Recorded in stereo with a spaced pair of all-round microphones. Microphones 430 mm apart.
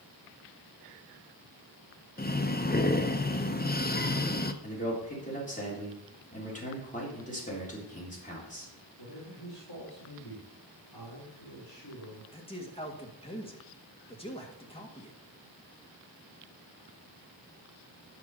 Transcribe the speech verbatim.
And the girl picked it up sadly and returned quite in despair to the king's palace. Whatever his faults may be, I feel sure. That is how compose it, but you'll have to copy it.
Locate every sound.
2.2 s breathing: 20° left (ahead or behind), 0.7 m
4.6 s a man speaking: 15° left (ahead or behind), 3.5 m
9.0 s a man speaking: 60° left (ahead or behind), 3 m
12.3 s a man speaking: 15° left (ahead or behind), 1.9 m